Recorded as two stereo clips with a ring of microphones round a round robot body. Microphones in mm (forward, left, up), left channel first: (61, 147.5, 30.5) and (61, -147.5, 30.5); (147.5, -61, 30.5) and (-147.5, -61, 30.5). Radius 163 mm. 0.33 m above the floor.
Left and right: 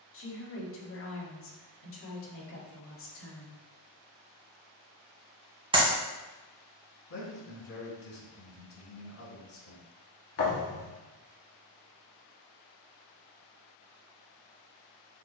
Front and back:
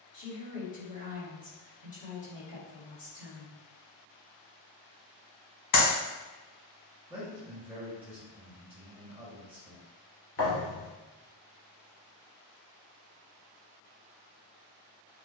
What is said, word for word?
She hurried to her irons and tried to make up for lost time. That has been very disappointing to me in other respects.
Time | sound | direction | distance
0.1 | a woman speaking | 60° left | 1.6 m
5.7 | a clap | 20° right | 1.9 m
7.1 | a man speaking | 100° left | 1.8 m
10.4 | a thud | 55° left | 1.8 m